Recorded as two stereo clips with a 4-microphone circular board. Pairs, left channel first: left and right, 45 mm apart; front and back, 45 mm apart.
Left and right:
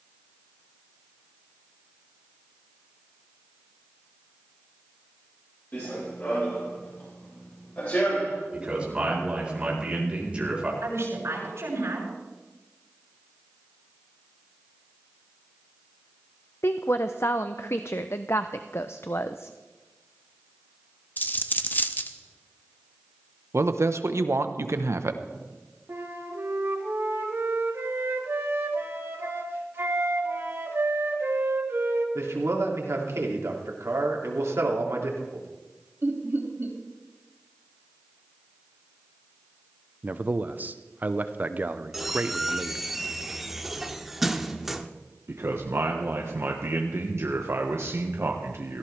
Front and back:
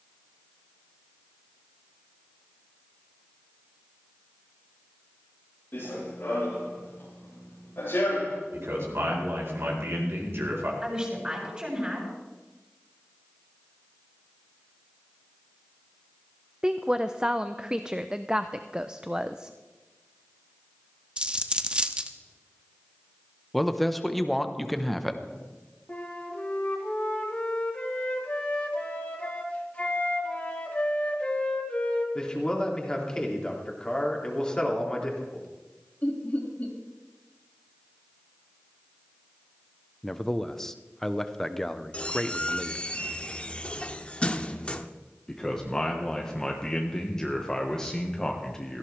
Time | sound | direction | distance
5.7 | running footsteps | 45° left | 8 m
8.5 | a man speaking | 155° right | 4.5 m
10.8 | a woman speaking | 110° right | 6.5 m
16.6 | a woman speaking | 110° left | 0.5 m
21.2 | a dropped coin | 120° left | 0.8 m
23.5 | a woman speaking | 85° right | 0.9 m
25.9 | a flute | 55° right | 1.9 m
32.1 | a man speaking | 70° right | 2.5 m
36.0 | laughter | 50° right | 3 m
40.0 | a man speaking | 70° right | 0.7 m
41.9 | a squeak | 10° right | 0.8 m
45.3 | a man speaking | 70° right | 1.2 m